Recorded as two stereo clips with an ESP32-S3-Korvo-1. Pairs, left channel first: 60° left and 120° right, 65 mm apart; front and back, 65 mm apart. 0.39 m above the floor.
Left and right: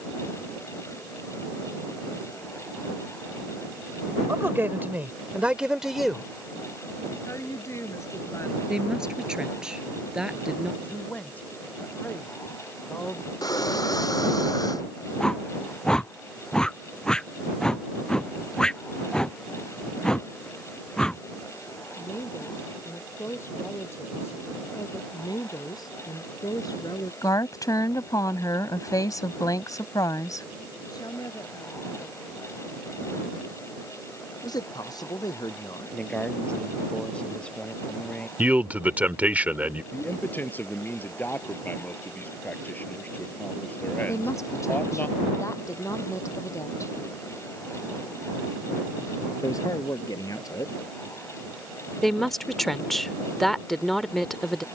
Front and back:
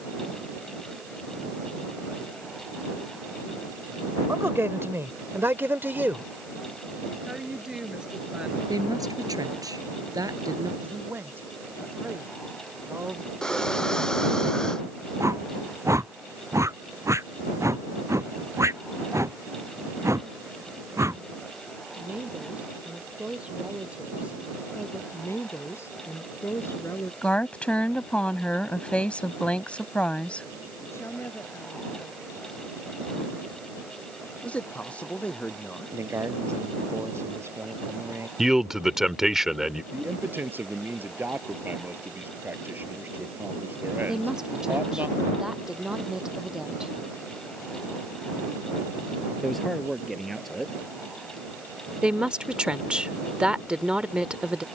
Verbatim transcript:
Uncle gave them to me, and I give them to you. How do you do, Mister Flanagan? They must retrench. That did not do when. Afraid. Oh. Garth turned upon her a face of blank surprise. Is it possible they heard not? The gardens and the forests of this white Emmerich. Yield to the temptation and you... The impotence of the means adopted by most of these practitioners to accomplish their ends. They must retrench. Not... That did not admit of a doubt. It was hard work getting out to it. They must retrench. That did not admit of a doubt.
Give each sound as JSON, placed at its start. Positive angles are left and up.
{"t": 4.3, "sound": "a man speaking", "azimuth_deg": -150}
{"t": 7.3, "sound": "a woman speaking", "azimuth_deg": 105}
{"t": 8.7, "sound": "a woman speaking", "azimuth_deg": 160}
{"t": 10.8, "sound": "a man speaking", "azimuth_deg": 125}
{"t": 13.4, "sound": "breathing", "azimuth_deg": 80}
{"t": 15.2, "sound": "a whoosh", "azimuth_deg": 140}
{"t": 22.0, "sound": "a woman speaking", "azimuth_deg": 110}
{"t": 25.1, "sound": "a woman speaking", "azimuth_deg": 50}
{"t": 27.2, "sound": "a woman speaking", "azimuth_deg": 70}
{"t": 30.9, "sound": "a woman speaking", "azimuth_deg": 50}
{"t": 34.4, "sound": "a man speaking", "azimuth_deg": 70}
{"t": 35.9, "sound": "a man speaking", "azimuth_deg": 135}
{"t": 38.4, "sound": "a man speaking", "azimuth_deg": -105}
{"t": 39.9, "sound": "a man speaking", "azimuth_deg": 125}
{"t": 44.1, "sound": "a woman speaking", "azimuth_deg": 100}
{"t": 49.4, "sound": "a man speaking", "azimuth_deg": 90}
{"t": 52.0, "sound": "a woman speaking", "azimuth_deg": 140}